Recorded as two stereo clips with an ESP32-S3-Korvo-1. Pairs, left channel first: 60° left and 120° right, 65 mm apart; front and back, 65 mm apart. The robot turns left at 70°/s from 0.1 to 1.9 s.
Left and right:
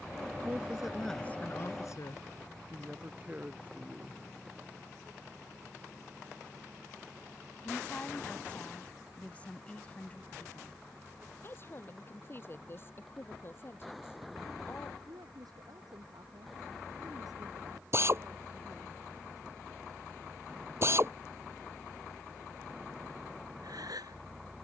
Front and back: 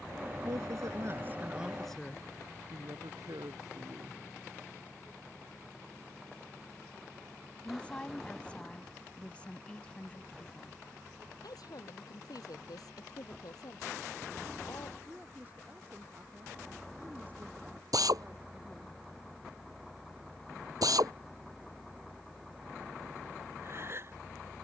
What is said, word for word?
What does it ask? An officer who never cared for you. Inside and outside live some eight hundred people. As Herman completed this equivocal sentence, all three of Mister Elton's office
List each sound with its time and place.
0.4 s a woman speaking: 175° right; by 2.2 s 85° left
2.7 s a woman speaking: 175° left
7.6 s a woman speaking: 35° left
11.4 s a woman speaking: 10° left
15.1 s a woman speaking: 115° right
17.9 s a drill: 165° right
23.6 s a gasp: 130° right